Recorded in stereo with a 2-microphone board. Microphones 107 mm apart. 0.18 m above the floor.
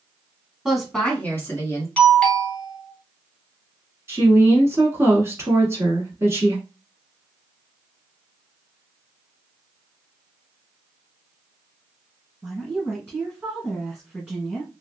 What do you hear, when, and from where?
0.7 s a woman speaking: 5° right (ahead or behind), 1.1 m; by 1.9 s 25° left (ahead or behind), 2 m
2.0 s a doorbell: 10° left (ahead or behind), 2.5 m
4.1 s a woman speaking: 25° right (ahead or behind), 1.6 m
12.4 s a woman speaking: 10° right (ahead or behind), 1.6 m